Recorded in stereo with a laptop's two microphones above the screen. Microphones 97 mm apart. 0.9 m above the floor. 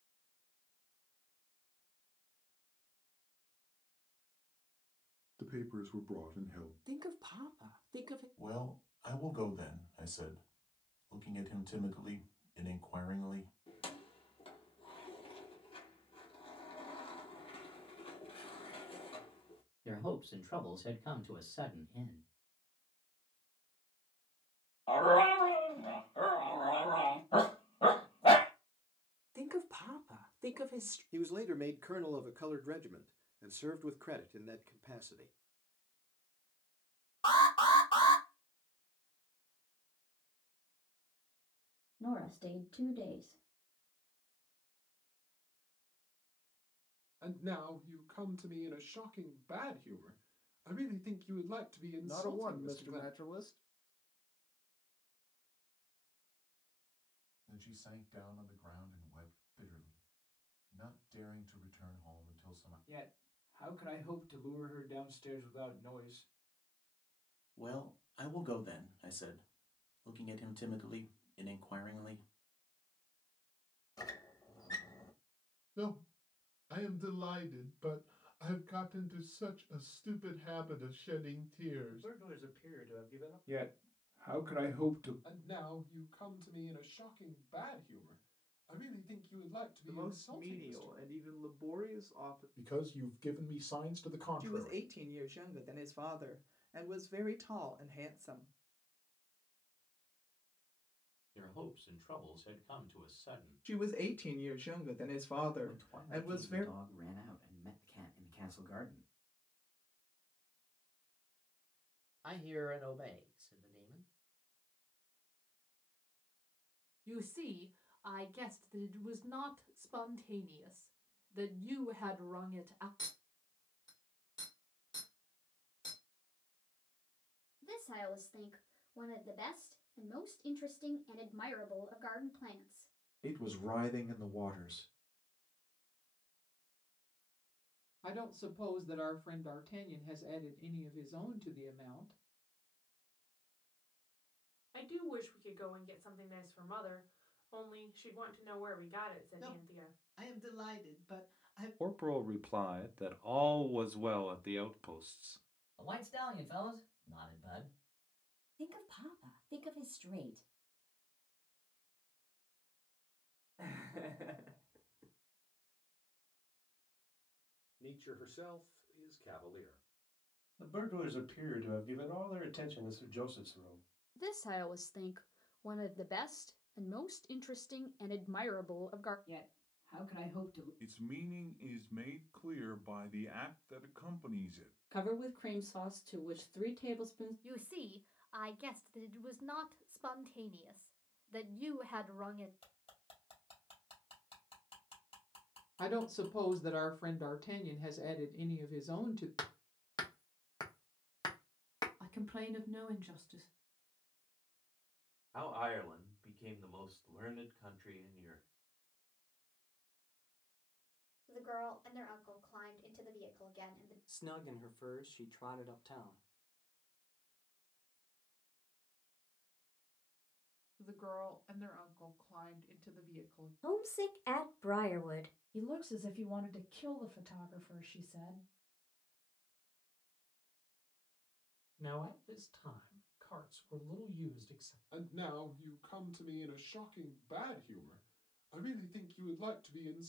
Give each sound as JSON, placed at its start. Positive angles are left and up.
{"t": 5.4, "sound": "a man speaking", "side_deg": -25, "distance_m": 0.6}
{"t": 6.9, "sound": "a woman speaking", "side_deg": -45, "distance_m": 0.5}
{"t": 8.4, "sound": "a man speaking", "side_deg": 60, "distance_m": 2.5}
{"t": 13.7, "sound": "keys jangling", "side_deg": 70, "distance_m": 0.8}
{"t": 19.9, "sound": "a man speaking", "side_deg": 35, "distance_m": 1.8}
{"t": 24.9, "sound": "a dog barking", "side_deg": 75, "distance_m": 1.8}
{"t": 29.4, "sound": "a woman speaking", "side_deg": -25, "distance_m": 0.8}
{"t": 31.1, "sound": "a man speaking", "side_deg": -25, "distance_m": 0.6}
{"t": 37.2, "sound": "an alarm", "side_deg": 60, "distance_m": 2.0}
{"t": 42.0, "sound": "a woman speaking", "side_deg": 60, "distance_m": 1.5}
{"t": 47.2, "sound": "a man speaking", "side_deg": -30, "distance_m": 0.9}
{"t": 52.0, "sound": "a man speaking", "side_deg": 45, "distance_m": 0.6}
{"t": 57.5, "sound": "a man speaking", "side_deg": 55, "distance_m": 2.5}
{"t": 62.9, "sound": "a man speaking", "side_deg": 60, "distance_m": 2.5}
{"t": 67.6, "sound": "a man speaking", "side_deg": 65, "distance_m": 1.1}
{"t": 74.0, "sound": "a squeak", "side_deg": 40, "distance_m": 0.9}
{"t": 75.8, "sound": "a man speaking", "side_deg": -25, "distance_m": 1.6}
{"t": 81.9, "sound": "a man speaking", "side_deg": 25, "distance_m": 1.6}
{"t": 83.5, "sound": "a man speaking", "side_deg": -30, "distance_m": 1.0}
{"t": 85.2, "sound": "a man speaking", "side_deg": 70, "distance_m": 2.5}
{"t": 89.9, "sound": "a woman speaking", "side_deg": -35, "distance_m": 1.0}
{"t": 92.6, "sound": "a man speaking", "side_deg": 45, "distance_m": 1.8}
{"t": 94.4, "sound": "a woman speaking", "side_deg": -30, "distance_m": 0.6}
{"t": 101.3, "sound": "a man speaking", "side_deg": 80, "distance_m": 2.0}
{"t": 103.7, "sound": "a woman speaking", "side_deg": 20, "distance_m": 1.0}
{"t": 105.7, "sound": "a man speaking", "side_deg": 35, "distance_m": 1.7}
{"t": 112.2, "sound": "a man speaking", "side_deg": -15, "distance_m": 0.9}
{"t": 117.1, "sound": "a woman speaking", "side_deg": -25, "distance_m": 0.9}
{"t": 123.0, "sound": "a clink", "side_deg": 55, "distance_m": 1.7}
{"t": 127.6, "sound": "a woman speaking", "side_deg": 45, "distance_m": 1.6}
{"t": 133.2, "sound": "a man speaking", "side_deg": 45, "distance_m": 1.1}
{"t": 138.0, "sound": "a woman speaking", "side_deg": 75, "distance_m": 2.0}
{"t": 144.7, "sound": "a woman speaking", "side_deg": 60, "distance_m": 2.5}
{"t": 149.4, "sound": "a man speaking", "side_deg": -5, "distance_m": 1.0}
{"t": 151.8, "sound": "a man speaking", "side_deg": -15, "distance_m": 0.5}
{"t": 155.8, "sound": "a man speaking", "side_deg": 55, "distance_m": 2.5}
{"t": 158.6, "sound": "a woman speaking", "side_deg": -65, "distance_m": 0.7}
{"t": 163.6, "sound": "laughter", "side_deg": -30, "distance_m": 1.3}
{"t": 167.8, "sound": "a man speaking", "side_deg": 75, "distance_m": 2.0}
{"t": 170.6, "sound": "a man speaking", "side_deg": 70, "distance_m": 2.0}
{"t": 174.2, "sound": "a woman speaking", "side_deg": 40, "distance_m": 0.5}
{"t": 179.3, "sound": "a man speaking", "side_deg": 65, "distance_m": 2.5}
{"t": 180.8, "sound": "a man speaking", "side_deg": -20, "distance_m": 0.6}
{"t": 184.9, "sound": "a woman speaking", "side_deg": 45, "distance_m": 1.2}
{"t": 187.4, "sound": "a woman speaking", "side_deg": -15, "distance_m": 0.6}
{"t": 192.6, "sound": "cutlery clinking", "side_deg": 80, "distance_m": 2.0}
{"t": 195.8, "sound": "a woman speaking", "side_deg": 40, "distance_m": 1.0}
{"t": 199.4, "sound": "hammering", "side_deg": 45, "distance_m": 0.8}
{"t": 202.0, "sound": "a woman speaking", "side_deg": -25, "distance_m": 1.3}
{"t": 205.3, "sound": "a man speaking", "side_deg": -5, "distance_m": 1.3}
{"t": 211.3, "sound": "a woman speaking", "side_deg": 55, "distance_m": 2.5}
{"t": 214.1, "sound": "a man speaking", "side_deg": 50, "distance_m": 0.8}
{"t": 220.8, "sound": "a woman speaking", "side_deg": 15, "distance_m": 0.8}
{"t": 223.6, "sound": "a woman speaking", "side_deg": 30, "distance_m": 0.8}
{"t": 225.5, "sound": "a woman speaking", "side_deg": 10, "distance_m": 1.0}
{"t": 231.8, "sound": "a man speaking", "side_deg": 55, "distance_m": 2.5}
{"t": 234.9, "sound": "a man speaking", "side_deg": 75, "distance_m": 2.5}